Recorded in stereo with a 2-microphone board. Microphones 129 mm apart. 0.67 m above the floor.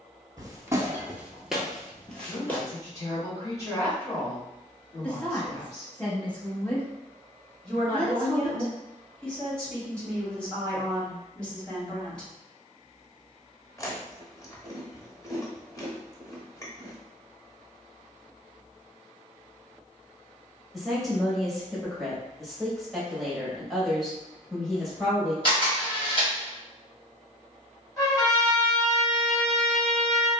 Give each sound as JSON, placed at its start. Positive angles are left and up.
{"t": 0.4, "sound": "footsteps", "side_deg": -25, "distance_m": 0.7}
{"t": 2.3, "sound": "a woman speaking", "side_deg": 25, "distance_m": 1.6}
{"t": 5.0, "sound": "a woman speaking", "side_deg": 10, "distance_m": 0.9}
{"t": 7.6, "sound": "a woman speaking", "side_deg": 5, "distance_m": 1.6}
{"t": 13.8, "sound": "chewing", "side_deg": 25, "distance_m": 0.8}
{"t": 20.7, "sound": "a woman speaking", "side_deg": 0, "distance_m": 1.1}
{"t": 25.4, "sound": "a camera shutter", "side_deg": 40, "distance_m": 1.8}
{"t": 28.0, "sound": "a trumpet", "side_deg": 25, "distance_m": 1.0}